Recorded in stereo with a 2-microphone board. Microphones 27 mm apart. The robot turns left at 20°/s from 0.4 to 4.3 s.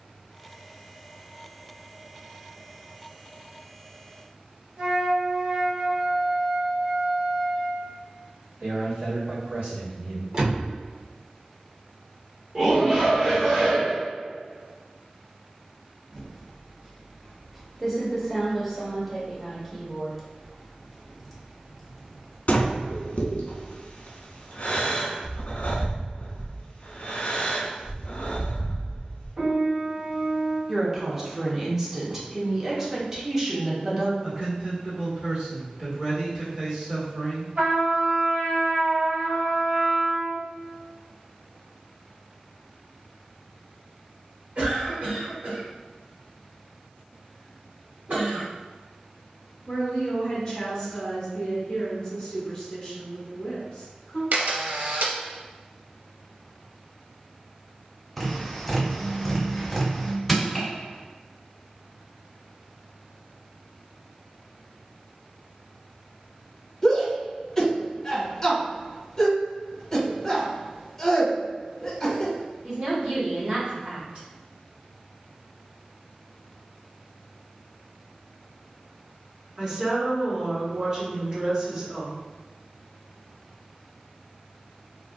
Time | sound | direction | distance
4.8 | a flute | 40° right (ahead or behind) | 0.7 m
8.6 | a man speaking | 50° right (ahead or behind) | 1.6 m
10.3 | a door slam | 25° right (ahead or behind) | 0.8 m
12.6 | a shout | 20° right (ahead or behind) | 1.4 m
16.1 | typing on a keyboard | 5° right (ahead or behind) | 0.8 m
22.5 | breathing | 55° left (ahead or behind) | 0.6 m
29.4 | a piano | 50° right (ahead or behind) | 1.9 m
30.7 | a woman speaking | 20° right (ahead or behind) | 0.7 m
34.2 | a man speaking | 35° right (ahead or behind) | 1.8 m
37.6 | a trumpet | 75° right (ahead or behind) | 1.1 m
44.5 | a cough | 65° right (ahead or behind) | 1.5 m
49.7 | a woman speaking | 30° left (ahead or behind) | 1.5 m
54.3 | a camera shutter | 90° right | 0.6 m
58.2 | tapping | 10° left (ahead or behind) | 1.2 m
60.3 | crushing | centre (ahead or behind) | 1.6 m
66.8 | a shout | 20° left (ahead or behind) | 1.1 m
72.6 | a woman speaking | 45° right (ahead or behind) | 1.1 m
79.6 | a woman speaking | 25° right (ahead or behind) | 1.0 m